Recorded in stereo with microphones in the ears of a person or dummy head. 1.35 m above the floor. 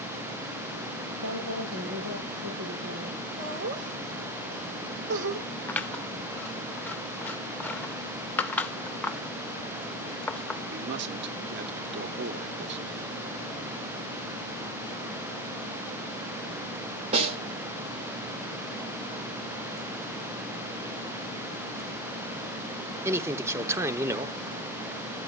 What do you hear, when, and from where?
1.2 s a woman speaking: 80° right, 4 m
3.4 s laughter: 65° right (ahead or behind), 1.9 m
5.7 s scissors: 15° left (ahead or behind), 0.5 m
10.7 s a man speaking: 60° right (ahead or behind), 1.0 m
17.1 s a snare drum: 35° right (ahead or behind), 2.5 m
23.1 s a man speaking: 15° right (ahead or behind), 0.8 m